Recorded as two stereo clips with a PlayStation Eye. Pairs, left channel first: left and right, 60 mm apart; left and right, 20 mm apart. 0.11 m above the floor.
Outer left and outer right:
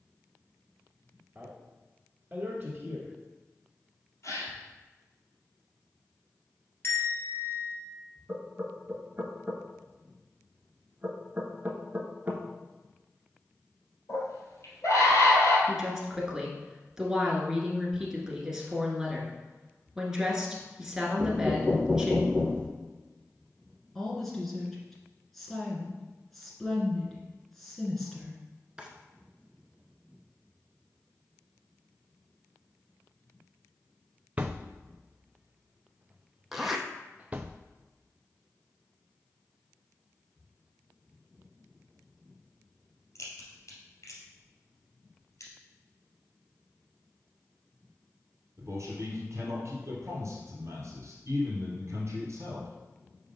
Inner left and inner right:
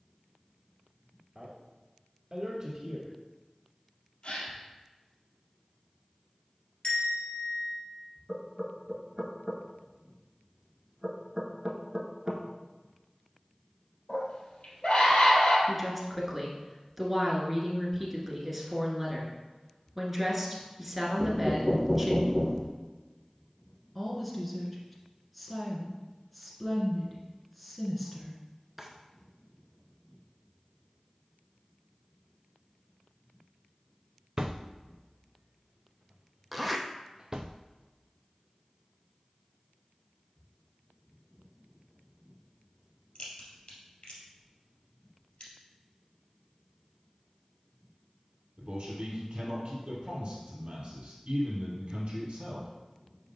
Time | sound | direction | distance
1.4 | a man speaking | 30° right (ahead or behind) | 1.7 m
4.2 | a gasp | 65° left (ahead or behind) | 1.7 m
6.8 | a bell | 45° left (ahead or behind) | 2.5 m
8.3 | knocking | 35° right (ahead or behind) | 1.0 m
14.1 | a scream | 60° left (ahead or behind) | 3 m
15.7 | a woman speaking | 10° right (ahead or behind) | 1.4 m
21.2 | knocking | 25° left (ahead or behind) | 1.8 m
23.9 | a woman speaking | 5° left (ahead or behind) | 1.4 m
28.8 | a drawer | 15° right (ahead or behind) | 0.9 m
34.4 | a thud | 25° right (ahead or behind) | 0.6 m
36.5 | a zipper | 5° right (ahead or behind) | 0.6 m
43.1 | a crack | 60° left (ahead or behind) | 2.5 m
48.6 | a man speaking | 50° right (ahead or behind) | 2.5 m